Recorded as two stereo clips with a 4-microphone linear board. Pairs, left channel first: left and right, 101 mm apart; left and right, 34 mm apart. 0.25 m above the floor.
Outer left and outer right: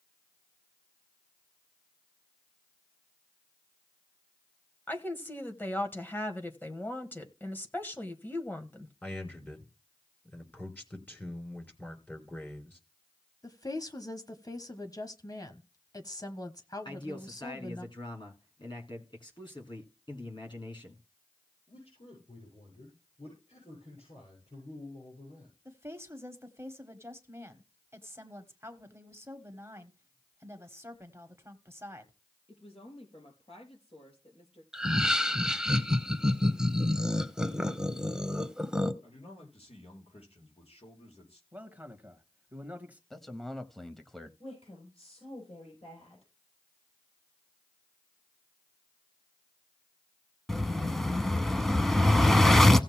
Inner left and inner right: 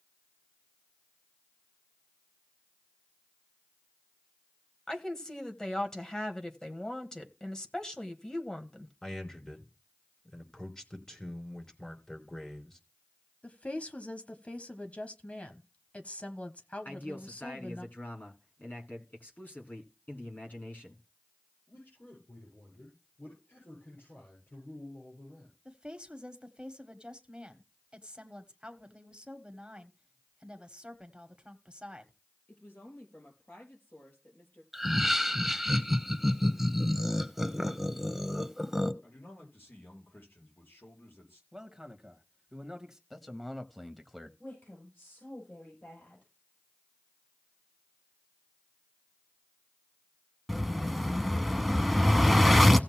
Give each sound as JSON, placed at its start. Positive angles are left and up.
{"t": 4.9, "sound": "a woman speaking", "side_deg": 20, "distance_m": 1.4}
{"t": 9.0, "sound": "a man speaking", "side_deg": 15, "distance_m": 3.0}
{"t": 13.4, "sound": "a woman speaking", "side_deg": 40, "distance_m": 1.2}
{"t": 16.9, "sound": "a man speaking", "side_deg": 50, "distance_m": 3.5}
{"t": 21.7, "sound": "a man speaking", "side_deg": 75, "distance_m": 7.0}
{"t": 25.6, "sound": "a woman speaking", "side_deg": -25, "distance_m": 1.4}
{"t": 32.5, "sound": "a woman speaking", "side_deg": 70, "distance_m": 4.5}
{"t": 34.7, "sound": "laughter", "side_deg": -5, "distance_m": 1.0}
{"t": 39.0, "sound": "a man speaking", "side_deg": 70, "distance_m": 6.0}
{"t": 41.5, "sound": "a man speaking", "side_deg": -15, "distance_m": 1.6}
{"t": 43.1, "sound": "a man speaking", "side_deg": 5, "distance_m": 1.0}
{"t": 44.4, "sound": "a woman speaking", "side_deg": 70, "distance_m": 8.5}
{"t": 50.5, "sound": "an explosion", "side_deg": 5, "distance_m": 0.8}